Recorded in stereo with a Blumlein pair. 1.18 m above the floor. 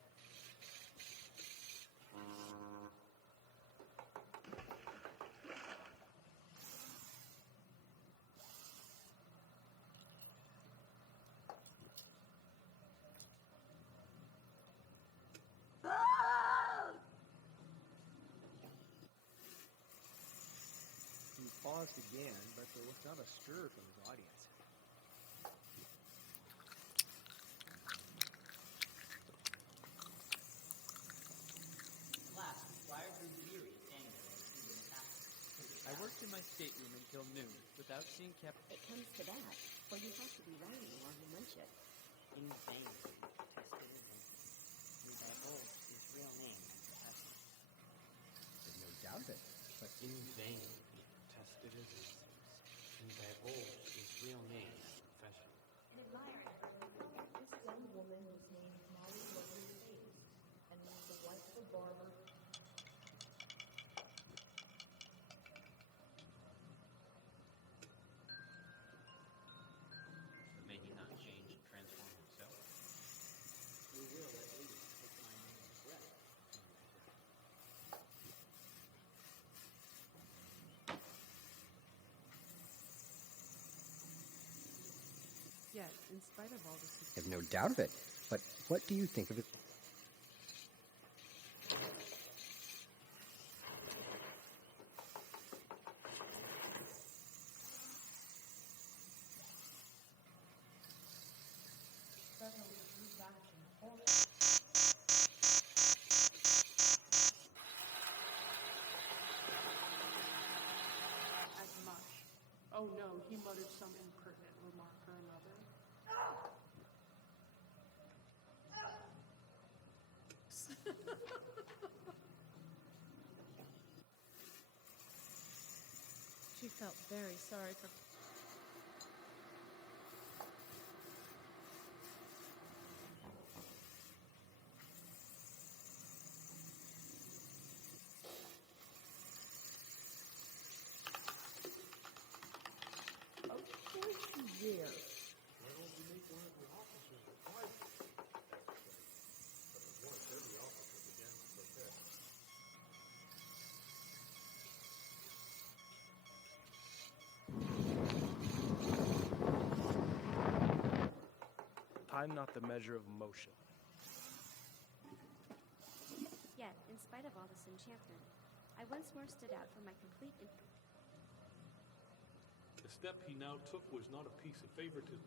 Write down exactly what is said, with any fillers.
He paused again, but there was not a stir from his audience. Class required her weary anger as he went out. I worked in my stateroom until noon, without seeing Cap... It comes to that, or you have to be writing while you munch it. In vain, tested in vain. You divulged his real name and profession. There's no doubt it, but in vain. Tested his innocence, and divulged his real name and profession. An admirer. This young woman was named Molly Lovely Davis, and was the wife of a barber. But may he not change and transform himself? We will at least take my name as well. Yet, in spite of all this... I have no doubt of it, but what do you think of it? As much. Oh no, he muttered some impertinent remark or another. She felt very sorry for... Of course you dare. Why don't you make one of the officers a private? But at once every officer began to protest. Time not the measure of motion. Yet, in spite of all this enchantment, I once more stood out for my complete... The step he now took was not a piece of favoritism.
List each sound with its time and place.
2.1 s typing on a keyboard: 55° right, 2 m
4.4 s a splash: 15° right, 2.5 m
9.9 s keys jangling: 65° right, 4 m
15.8 s a scream: 25° left, 0.8 m
21.4 s a man speaking: 55° right, 0.8 m
26.3 s chewing: 20° left, 0.5 m
32.3 s a man speaking: 5° right, 8.5 m
35.9 s a man speaking: 40° left, 1.1 m
38.7 s a woman speaking: 40° right, 2.0 m
42.3 s a man speaking: 60° left, 1.1 m
48.7 s a man speaking: 35° left, 1.3 m
50.0 s a man speaking: 50° right, 4 m
55.9 s a woman speaking: 65° left, 7 m
57.4 s a woman speaking: 50° right, 5.5 m
62.3 s cutlery clinking: 5° left, 4 m
67.9 s a chime: 65° left, 6.5 m
70.6 s a man speaking: 5° right, 6.5 m
73.9 s a man speaking: 30° right, 4 m
80.9 s a door slam: 15° right, 1.9 m
85.7 s a woman speaking: 25° right, 1.1 m
87.2 s a man speaking: 10° right, 0.5 m
89.5 s a whoosh: 65° left, 4.5 m
102.3 s a woman speaking: 5° left, 6.5 m
104.1 s an alarm: 25° right, 0.6 m
107.5 s sawing: 55° right, 4.5 m
111.6 s a woman speaking: 45° right, 3.5 m
116.1 s a shout: 60° right, 3.5 m
120.5 s a giggle: 20° left, 2.5 m
126.5 s a woman speaking: 20° left, 1.1 m
128.1 s boiling: 5° right, 9.5 m
133.2 s knocking: 5° right, 8 m
138.2 s typing on a keyboard: 5° right, 3 m
143.5 s a woman speaking: 50° right, 1.5 m
145.6 s a man speaking: 50° right, 4.5 m
152.5 s an alarm clock: 25° right, 8.5 m
157.5 s snoring: 25° left, 1.1 m
162.1 s a man speaking: 30° left, 0.5 m
165.0 s a toilet flushing: 20° right, 1.2 m
166.6 s a woman speaking: straight ahead, 2 m
169.5 s a cowbell: 60° right, 1.3 m
172.8 s a man speaking: 25° left, 3 m